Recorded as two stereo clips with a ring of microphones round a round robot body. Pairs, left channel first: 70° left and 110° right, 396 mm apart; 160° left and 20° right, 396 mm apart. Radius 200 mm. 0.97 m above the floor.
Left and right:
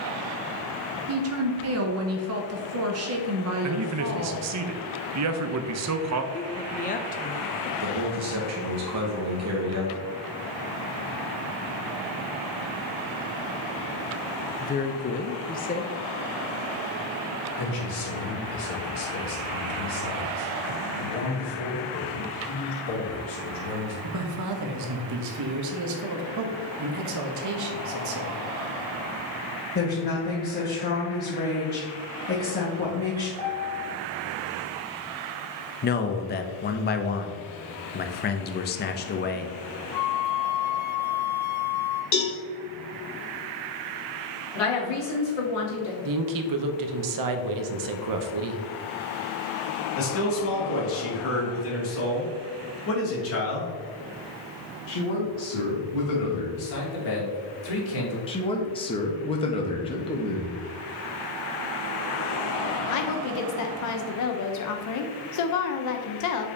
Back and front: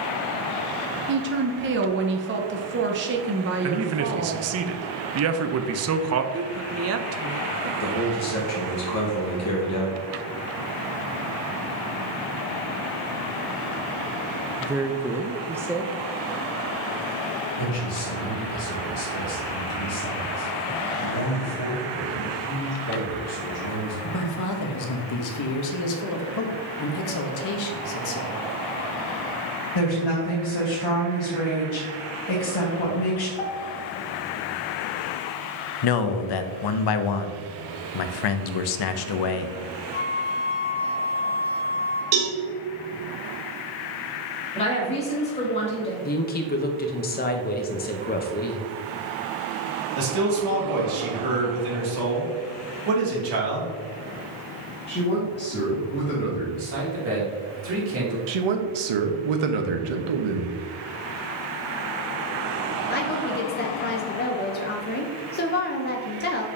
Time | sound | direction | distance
1.1 | a woman speaking | 75° right | 0.9 m
3.6 | a man speaking | 70° right | 0.6 m
6.3 | a woman speaking | 10° left | 0.6 m
7.8 | a man speaking | 155° right | 1.2 m
14.6 | a woman speaking | 50° left | 0.5 m
17.6 | a man speaking | 105° left | 2.5 m
24.0 | a man speaking | 160° right | 1.0 m
29.8 | a woman speaking | 130° left | 1.5 m
33.4 | a piano | 145° left | 2.5 m
35.8 | a man speaking | 130° left | 0.6 m
39.9 | a flute | 130° left | 1.5 m
42.1 | a cowbell | 20° left | 2.0 m
44.5 | a woman speaking | 85° left | 2.5 m
46.0 | a woman speaking | 140° right | 0.7 m
50.0 | a man speaking | 10° left | 2 m
54.9 | a man speaking | 95° left | 2.5 m
56.5 | a man speaking | 35° left | 2.5 m
58.3 | a man speaking | 10° right | 1.0 m
62.9 | a woman speaking | 100° left | 0.7 m